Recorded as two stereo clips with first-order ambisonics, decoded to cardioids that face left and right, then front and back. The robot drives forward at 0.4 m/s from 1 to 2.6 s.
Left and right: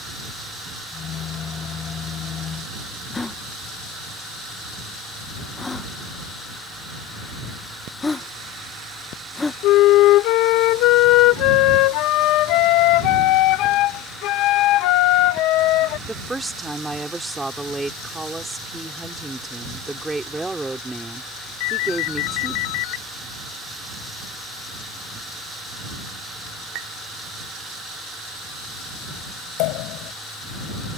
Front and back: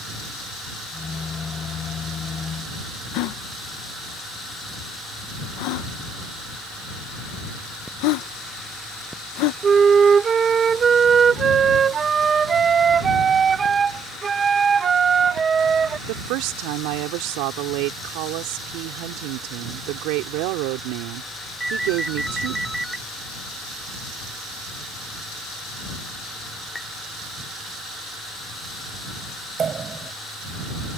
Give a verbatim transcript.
The first time I ever saw the late Collis P. Huntington, the great railroad man, he gave me two...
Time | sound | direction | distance
3.1 | a gasp | 10° left | ?
9.6 | a flute | 115° left | ?
16.1 | a woman speaking | 175° right | ?
21.6 | a ringtone | 95° left | ?
26.8 | tapping | 85° right | ?
29.6 | a pop | 115° left | ?